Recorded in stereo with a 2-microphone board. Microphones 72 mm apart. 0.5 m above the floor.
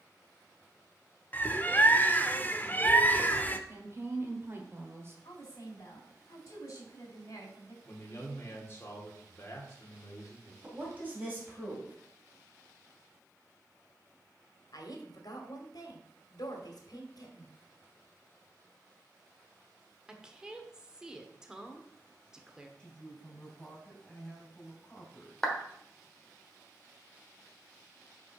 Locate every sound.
1.3 s a bird: 25° left (ahead or behind), 0.6 m
3.7 s a woman speaking: 35° right (ahead or behind), 1.5 m
5.2 s a woman speaking: 45° left (ahead or behind), 3.5 m
7.8 s a man speaking: 35° left (ahead or behind), 1.7 m
10.6 s a woman speaking: 25° right (ahead or behind), 2.5 m
14.7 s a woman speaking: 70° left (ahead or behind), 1.9 m
20.1 s a woman speaking: 10° right (ahead or behind), 1.1 m
22.8 s a woman speaking: 15° left (ahead or behind), 3.5 m
25.4 s a clap: 10° left (ahead or behind), 1.2 m